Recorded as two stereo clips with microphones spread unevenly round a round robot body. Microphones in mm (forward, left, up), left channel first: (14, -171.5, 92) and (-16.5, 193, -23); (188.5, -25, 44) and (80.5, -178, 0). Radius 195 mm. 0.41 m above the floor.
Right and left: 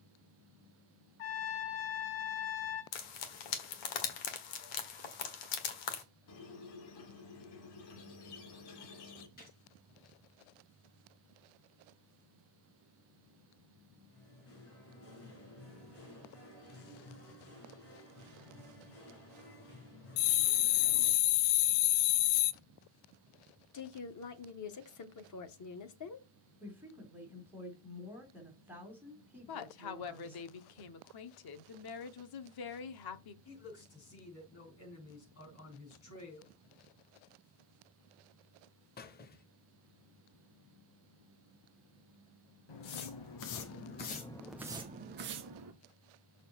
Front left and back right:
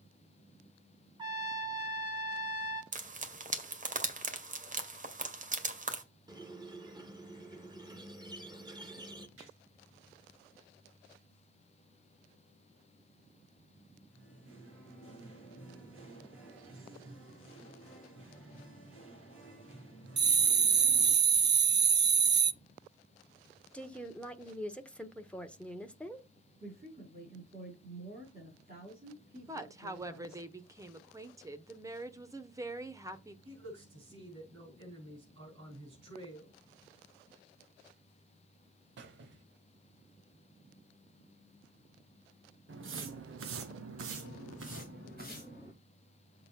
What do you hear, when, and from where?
1.2 s a trumpet: 65° right, 2.5 m
2.9 s frying: 105° right, 1.8 m
6.3 s a squeak: 55° right, 2 m
9.4 s a gunshot: 155° right, 4.5 m
14.1 s singing: 145° right, 4 m
20.2 s a bell: 85° right, 0.7 m
23.7 s a woman speaking: 45° right, 1.1 m
26.6 s a woman speaking: 175° left, 3.5 m
29.5 s a woman speaking: 85° right, 1.0 m
33.5 s a man speaking: 145° right, 5.5 m
39.0 s a squeak: 155° right, 0.6 m
42.7 s footsteps: 105° right, 1.9 m; by 45.7 s 150° left, 1.8 m